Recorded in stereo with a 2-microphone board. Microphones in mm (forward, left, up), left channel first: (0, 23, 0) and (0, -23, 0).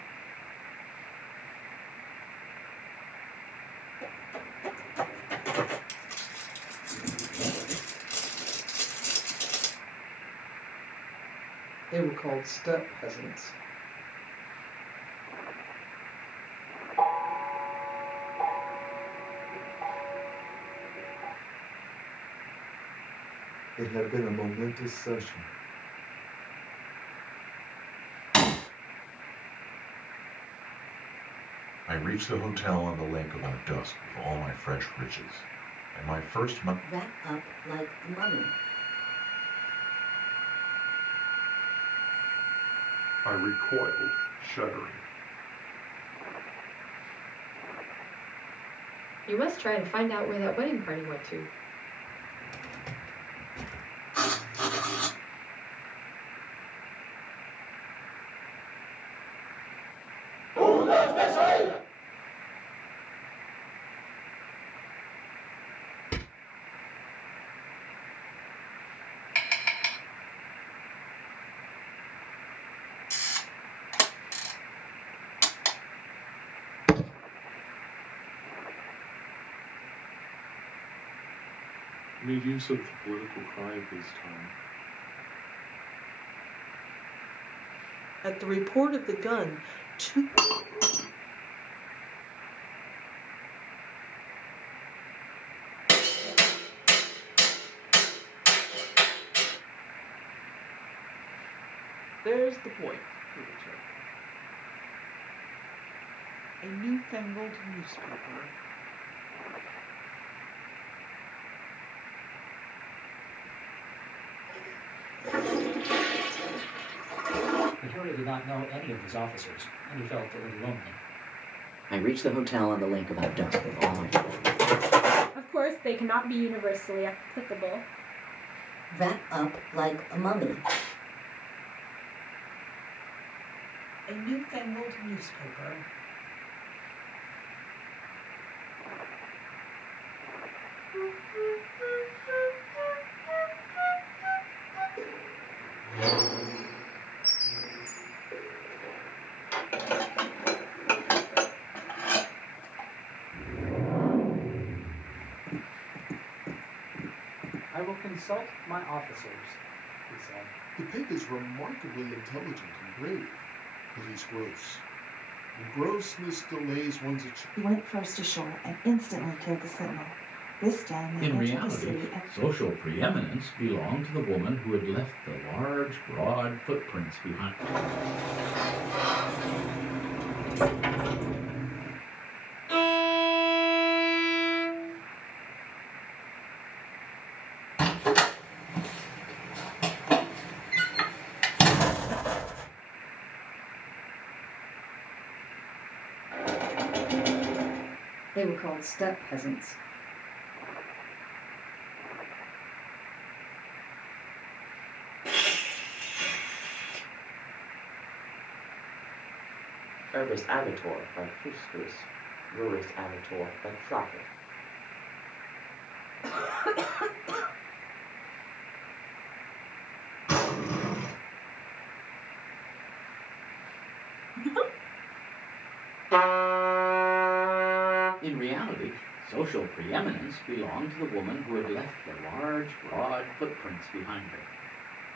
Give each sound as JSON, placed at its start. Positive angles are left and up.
{"t": 4.0, "sound": "footsteps", "side_deg": 60, "distance_m": 1.2}
{"t": 5.9, "sound": "crumpling", "side_deg": 75, "distance_m": 1.1}
{"t": 11.9, "sound": "a woman speaking", "side_deg": 10, "distance_m": 0.8}
{"t": 17.0, "sound": "a bell", "side_deg": 60, "distance_m": 2.0}
{"t": 23.8, "sound": "a man speaking", "side_deg": 35, "distance_m": 1.5}
{"t": 28.3, "sound": "a gunshot", "side_deg": 25, "distance_m": 0.6}
{"t": 31.9, "sound": "a man speaking", "side_deg": 65, "distance_m": 3.0}
{"t": 36.8, "sound": "a woman speaking", "side_deg": 65, "distance_m": 1.9}
{"t": 38.2, "sound": "a flute", "side_deg": 45, "distance_m": 2.5}
{"t": 43.2, "sound": "a man speaking", "side_deg": 45, "distance_m": 2.5}
{"t": 49.3, "sound": "a woman speaking", "side_deg": 55, "distance_m": 2.0}
{"t": 52.1, "sound": "a cupboard door", "side_deg": 0, "distance_m": 1.2}
{"t": 54.1, "sound": "writing", "side_deg": 30, "distance_m": 0.9}
{"t": 60.6, "sound": "a shout", "side_deg": 35, "distance_m": 1.3}
{"t": 66.1, "sound": "a door slam", "side_deg": 35, "distance_m": 1.0}
{"t": 69.3, "sound": "tapping", "side_deg": 30, "distance_m": 1.2}
{"t": 73.1, "sound": "a camera shutter", "side_deg": 85, "distance_m": 1.1}
{"t": 76.9, "sound": "a thud", "side_deg": 10, "distance_m": 0.7}
{"t": 82.2, "sound": "a man speaking", "side_deg": -20, "distance_m": 1.0}
{"t": 88.2, "sound": "a woman speaking", "side_deg": -5, "distance_m": 0.6}
{"t": 90.3, "sound": "breaking glass", "side_deg": 70, "distance_m": 1.4}
{"t": 95.9, "sound": "hammering", "side_deg": 55, "distance_m": 2.5}
{"t": 102.2, "sound": "a woman speaking", "side_deg": -25, "distance_m": 0.7}
{"t": 106.6, "sound": "a woman speaking", "side_deg": -30, "distance_m": 0.6}
{"t": 113.3, "sound": "a toilet flushing", "side_deg": 15, "distance_m": 1.1}
{"t": 117.8, "sound": "a man speaking", "side_deg": 35, "distance_m": 1.6}
{"t": 121.9, "sound": "a man speaking", "side_deg": 5, "distance_m": 1.3}
{"t": 123.2, "sound": "footsteps", "side_deg": -40, "distance_m": 0.8}
{"t": 125.3, "sound": "a woman speaking", "side_deg": -50, "distance_m": 1.0}
{"t": 128.9, "sound": "a woman speaking", "side_deg": 65, "distance_m": 2.5}
{"t": 130.5, "sound": "a crack", "side_deg": 30, "distance_m": 1.2}
{"t": 134.1, "sound": "a woman speaking", "side_deg": 65, "distance_m": 2.0}
{"t": 140.9, "sound": "a flute", "side_deg": 50, "distance_m": 2.0}
{"t": 145.0, "sound": "a squeak", "side_deg": 55, "distance_m": 1.4}
{"t": 149.7, "sound": "dishes clattering", "side_deg": 50, "distance_m": 0.6}
{"t": 153.3, "sound": "a whoosh", "side_deg": 35, "distance_m": 1.1}
{"t": 155.5, "sound": "tapping", "side_deg": 65, "distance_m": 2.0}
{"t": 157.7, "sound": "a man speaking", "side_deg": 50, "distance_m": 1.6}
{"t": 160.8, "sound": "a man speaking", "side_deg": 60, "distance_m": 2.5}
{"t": 167.6, "sound": "a woman speaking", "side_deg": 45, "distance_m": 1.9}
{"t": 171.2, "sound": "a man speaking", "side_deg": 30, "distance_m": 1.6}
{"t": 177.6, "sound": "a sliding door", "side_deg": 50, "distance_m": 2.5}
{"t": 182.7, "sound": "a violin", "side_deg": 40, "distance_m": 1.9}
{"t": 187.8, "sound": "a dog barking", "side_deg": 30, "distance_m": 0.8}
{"t": 191.7, "sound": "an explosion", "side_deg": 55, "distance_m": 2.5}
{"t": 196.3, "sound": "knocking", "side_deg": -45, "distance_m": 1.0}
{"t": 198.3, "sound": "a woman speaking", "side_deg": 40, "distance_m": 0.9}
{"t": 205.2, "sound": "laughter", "side_deg": -10, "distance_m": 0.9}
{"t": 210.1, "sound": "a woman speaking", "side_deg": 35, "distance_m": 2.5}
{"t": 216.2, "sound": "a cough", "side_deg": 20, "distance_m": 1.1}
{"t": 220.3, "sound": "a drawer", "side_deg": 70, "distance_m": 3.0}
{"t": 224.4, "sound": "a giggle", "side_deg": 0, "distance_m": 1.4}
{"t": 226.1, "sound": "a trumpet", "side_deg": 40, "distance_m": 1.3}
{"t": 228.2, "sound": "a man speaking", "side_deg": 45, "distance_m": 1.0}